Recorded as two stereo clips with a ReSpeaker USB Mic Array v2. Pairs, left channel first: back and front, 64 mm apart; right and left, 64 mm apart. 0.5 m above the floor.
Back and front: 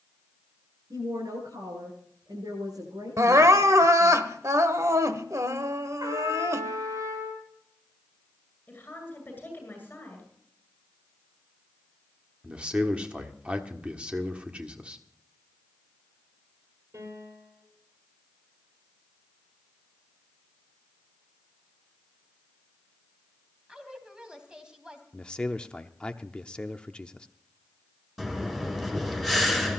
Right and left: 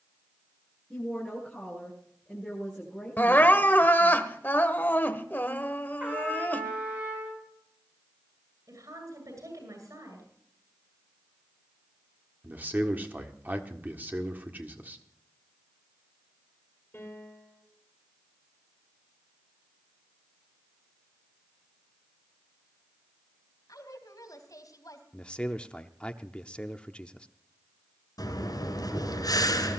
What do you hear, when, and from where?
0.9 s a woman speaking: 5° right, 9 m
3.2 s crying: 30° right, 1.1 m
6.0 s a trumpet: 20° left, 5.5 m
8.7 s a woman speaking: 115° left, 8.5 m
12.4 s a man speaking: 55° left, 1.5 m
16.9 s a piano: 35° right, 6.5 m
23.7 s a woman speaking: 80° right, 3 m
25.1 s a man speaking: 135° right, 0.7 m
28.2 s breathing: 85° right, 4 m